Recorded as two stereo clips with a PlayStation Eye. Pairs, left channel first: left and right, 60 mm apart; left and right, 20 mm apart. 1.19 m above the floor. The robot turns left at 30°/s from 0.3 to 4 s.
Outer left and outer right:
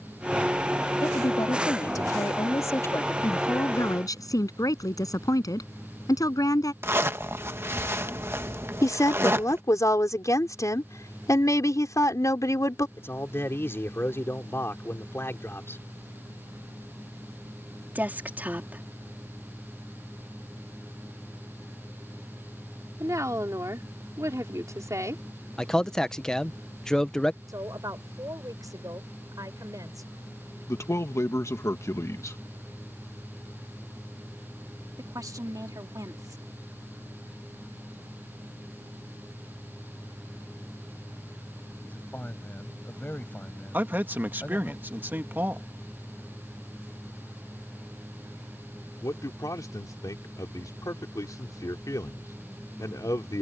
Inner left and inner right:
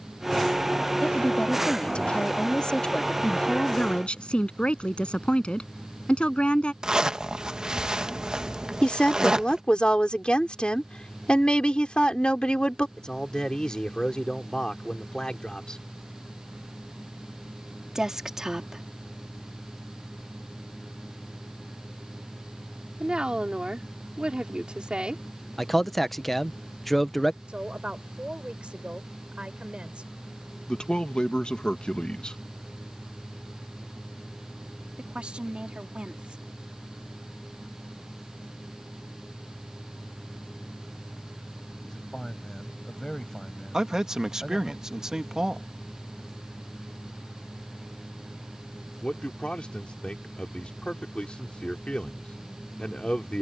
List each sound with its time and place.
1.0 s a woman speaking: 105° left; by 3.1 s 40° left
3.2 s a woman speaking: 55° left (ahead or behind); by 6.7 s 75° left (ahead or behind)
6.8 s a zipper: 45° right (ahead or behind)
8.8 s a woman speaking: 65° left (ahead or behind)
13.0 s a man speaking: 45° left (ahead or behind)
17.9 s a woman speaking: 30° right (ahead or behind)
23.0 s a woman speaking: 60° right (ahead or behind)
25.6 s a man speaking: 10° left (ahead or behind)
27.5 s a woman speaking: 80° right
30.7 s a man speaking: 55° left (ahead or behind)
35.0 s a woman speaking: 85° right
41.8 s a man speaking: 30° left (ahead or behind)
43.7 s a man speaking: 35° right (ahead or behind)
49.0 s a man speaking: 85° left